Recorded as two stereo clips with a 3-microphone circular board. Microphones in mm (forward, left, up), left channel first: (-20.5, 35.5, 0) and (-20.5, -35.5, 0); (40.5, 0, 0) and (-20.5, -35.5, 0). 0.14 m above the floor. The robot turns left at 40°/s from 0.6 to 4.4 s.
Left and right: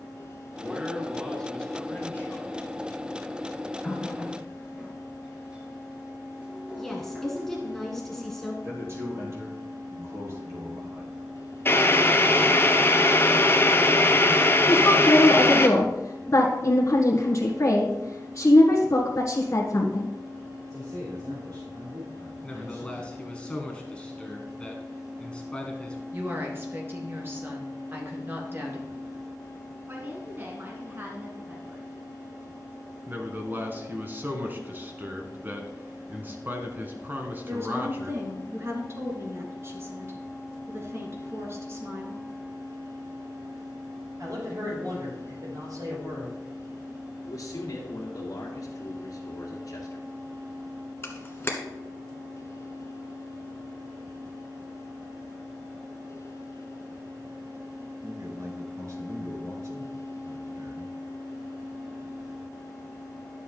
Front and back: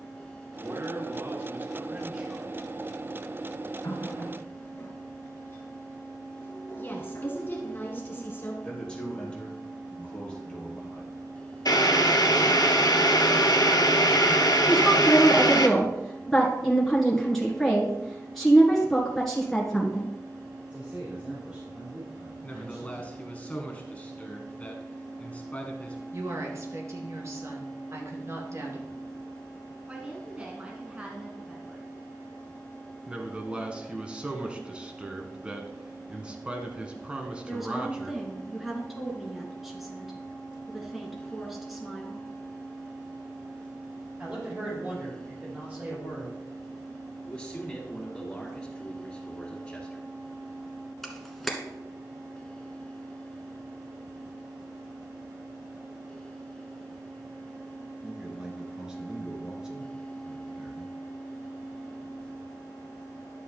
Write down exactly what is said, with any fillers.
Where was Mister Renshaw? Yes, isn't it nice to see so... Then the two enter and close the door behind them. He talked little as a rule, but in the pungent country phrase, she never spoke but she said something. Nevertheless, he was so much disturbed that, in spite of his... You are expecting your son. I could not doubt it. By the end of the day, Mike had had enough of Edward. Nevertheless, he was so much disturbed that, in spite of his promise to Roger... There's one thing you haven't told me yet, she said, with a faint, forced smile. I looked at her and wondered. I could not say a word. It was soon in one of the largest jewelry stores of Chester.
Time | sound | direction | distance
0.6 | a man speaking | 160° right | 2 m
3.8 | a running tap | 5° left | 1.5 m
6.8 | a woman speaking | 10° left | 1.3 m
8.6 | a man speaking | 45° right | 3 m
11.7 | boiling | 35° left | 0.7 m
14.7 | a woman speaking | 115° left | 1.5 m
20.7 | a man speaking | 80° right | 4 m
22.4 | a man speaking | 45° left | 1.2 m
26.1 | a woman speaking | 135° right | 1.9 m
29.9 | a woman speaking | 95° right | 1.2 m
33.1 | a man speaking | 95° right | 1.2 m
37.5 | a woman speaking | 60° right | 1.9 m
44.2 | a man speaking | 80° right | 4 m
47.2 | a man speaking | 105° left | 2.5 m
51.0 | a camera shutter | 115° left | 1.2 m
58.0 | a man speaking | 70° right | 2 m